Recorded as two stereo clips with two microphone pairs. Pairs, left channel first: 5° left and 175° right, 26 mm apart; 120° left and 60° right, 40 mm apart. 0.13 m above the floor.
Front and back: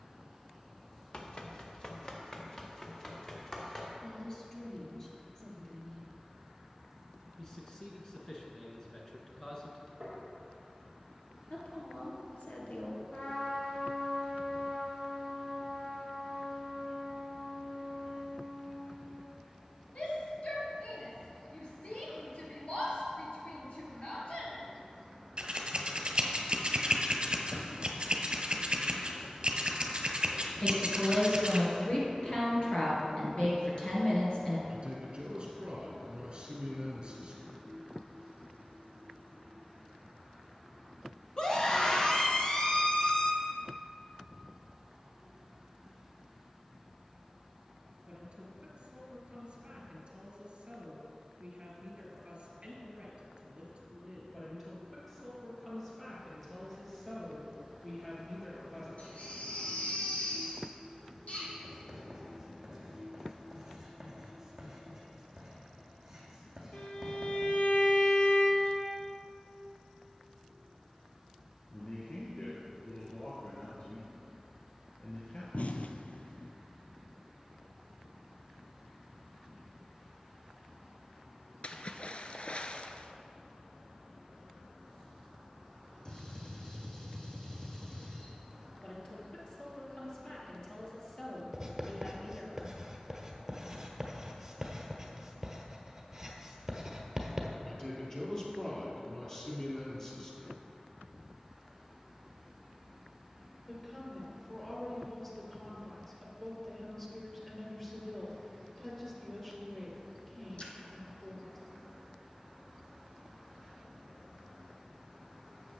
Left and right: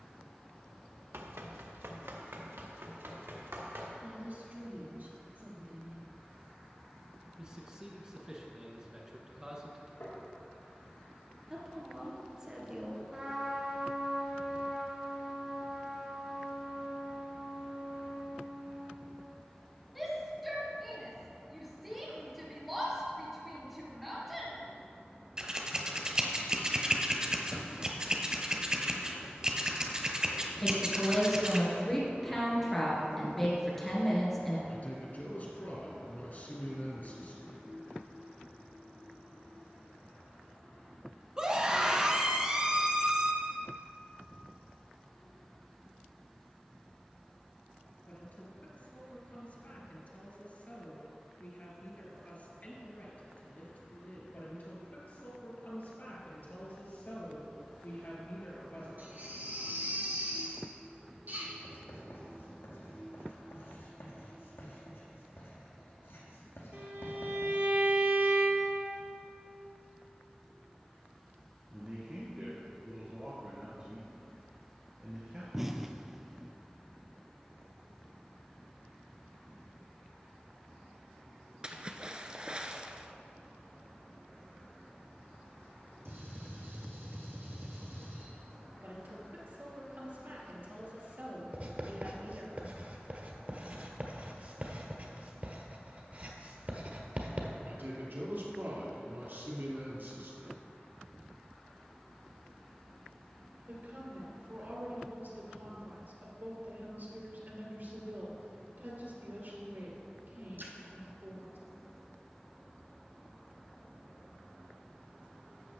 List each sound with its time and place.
1.1 s running footsteps: 45° right, 1.3 m; by 3.9 s 60° right, 2.5 m
4.0 s a woman speaking: 50° right, 2.5 m
7.4 s a man speaking: 20° right, 1.1 m
10.0 s knocking: 120° left, 3 m
11.5 s a woman speaking: 10° left, 1.9 m
13.1 s a trumpet: 10° left, 2.5 m
19.9 s a shout: 30° left, 2.5 m
25.4 s scissors: 125° right, 1.1 m
30.6 s a woman speaking: 40° left, 2.5 m
34.7 s a man speaking: 155° left, 2.5 m
41.4 s a scream: 10° right, 1.2 m
48.0 s a woman speaking: 160° left, 1.9 m
54.3 s a woman speaking: 90° left, 3.5 m
59.0 s a baby crying: 20° right, 2 m
61.6 s writing: 120° left, 2.5 m
66.7 s a violin: 20° right, 1.3 m
71.7 s a man speaking: straight ahead, 1.7 m
75.5 s an explosion: 30° left, 0.5 m
81.6 s a splash: straight ahead, 0.6 m
86.0 s a gunshot: 45° right, 2.5 m
88.8 s a woman speaking: 45° right, 3 m
91.5 s writing: 100° right, 1.2 m
97.7 s a man speaking: 60° right, 2.5 m
103.7 s a woman speaking: 65° right, 2.5 m
110.6 s a splash: 40° right, 1.1 m